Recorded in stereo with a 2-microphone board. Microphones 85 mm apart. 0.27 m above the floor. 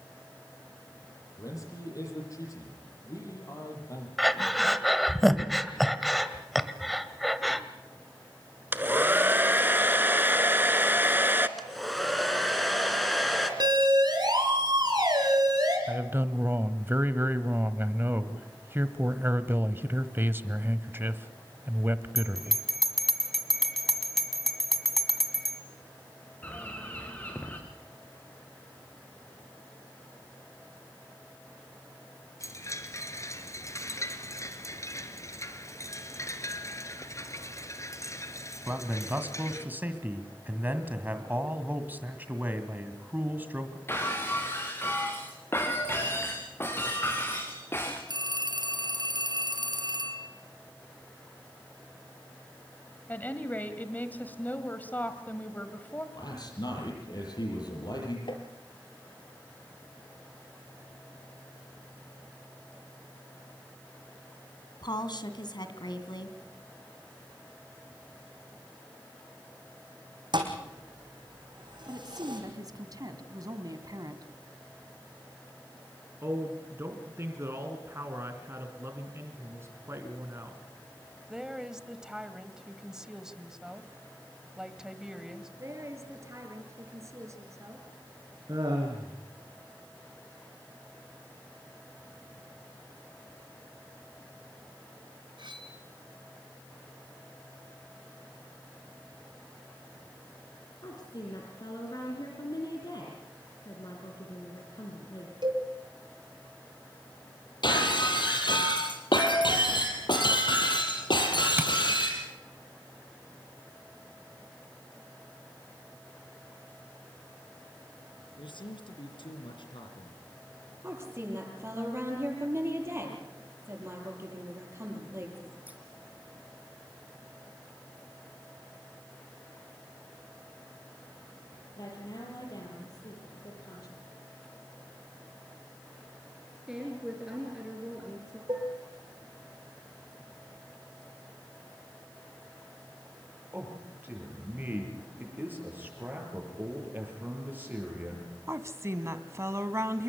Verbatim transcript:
Rescue is a treaty. We are back. I have done wrong, very, very wrong, I know. Here poor Arabella hid her face in her handkerchief and wept bitterly. To have been thus close to safety, and then to have all hope snatched away by a cruel stroke of... At any rate, it makes us no worse off than we were before. Last night, as he was alighting... Paul shook his head gravely. But it seemed that his content was only apparent. Oh, don't think that all the power I've had of loving anything is quite worn out. There is the tyrant who conceals himself, like Tiberius. There is the tyrant who conceals himself. Uh. I've seen that fellow around here for many a day, said Michael, giving a repugnant look. There seems to be too much talking. I've seen that fellow around here for many a day, said Michael, giving the recumbent legs. I can now lie down and sleep with conscience. And with unutterable unacceptable. Oh, dear me, it is a scrap of old Ephraim the Syrian. I've seen that fellow around here.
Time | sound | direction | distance
1.4 | a man speaking | 40° left (ahead or behind) | 7.5 m
4.2 | breathing | centre (ahead or behind) | 1.2 m
8.7 | a hair dryer | 25° right (ahead or behind) | 1.0 m
11.6 | a hair dryer | centre (ahead or behind) | 3 m
13.6 | a siren | 55° right (ahead or behind) | 3 m
15.9 | a man speaking | 25° right (ahead or behind) | 1.1 m
22.1 | a bell | 5° left (ahead or behind) | 1.9 m
26.4 | a bird | 20° left (ahead or behind) | 4 m
32.4 | a chime | 35° left (ahead or behind) | 1.7 m
38.7 | a man speaking | 25° right (ahead or behind) | 2.0 m
43.9 | breaking glass | 30° left (ahead or behind) | 5 m
48.1 | a phone ringing | 55° right (ahead or behind) | 3 m
53.1 | a woman speaking | 20° left (ahead or behind) | 1.7 m
56.1 | a man speaking | 55° left (ahead or behind) | 9 m
58.3 | tapping | 60° left (ahead or behind) | 2.5 m
64.8 | a woman speaking | 60° left (ahead or behind) | 2.5 m
70.3 | a thud | 60° right (ahead or behind) | 3.5 m
71.9 | a woman speaking | 50° right (ahead or behind) | 2 m
76.2 | a man speaking | 30° right (ahead or behind) | 3 m
81.3 | a woman speaking | 5° right (ahead or behind) | 1.5 m
85.6 | a woman speaking | 35° right (ahead or behind) | 5.5 m
88.5 | laughter | 50° right (ahead or behind) | 3.5 m
95.4 | cutlery clinking | 65° right (ahead or behind) | 2.5 m
100.8 | a woman speaking | 50° left (ahead or behind) | 4 m
105.4 | a cowbell | 60° right (ahead or behind) | 3 m
107.6 | breaking glass | 60° left (ahead or behind) | 4 m
111.6 | tapping | 30° right (ahead or behind) | 0.6 m
118.4 | a man speaking | 70° left (ahead or behind) | 3.5 m
120.8 | a woman speaking | 30° right (ahead or behind) | 8.5 m
125.7 | scissors | 20° right (ahead or behind) | 3.5 m
131.8 | a woman speaking | 45° left (ahead or behind) | 8.5 m
136.7 | a woman speaking | 10° right (ahead or behind) | 4 m
138.5 | dishes clattering | 60° right (ahead or behind) | 4 m
143.5 | a man speaking | 20° right (ahead or behind) | 7.5 m
148.5 | a woman speaking | 35° right (ahead or behind) | 1.6 m